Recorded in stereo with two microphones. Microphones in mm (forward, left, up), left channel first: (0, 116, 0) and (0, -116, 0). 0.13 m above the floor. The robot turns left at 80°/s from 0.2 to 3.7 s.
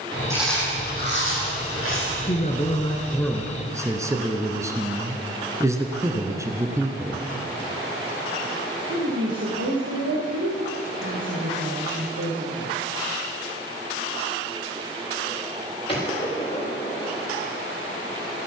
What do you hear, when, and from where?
0.3 s chewing: 10° right (ahead or behind), 6.5 m; by 2.1 s 45° left (ahead or behind), 6.5 m
2.2 s a man speaking: 95° left, 1.4 m; by 7.2 s 25° right, 1.4 m
8.9 s a woman speaking: 60° right (ahead or behind), 4.5 m
15.9 s a gunshot: 25° left (ahead or behind), 7 m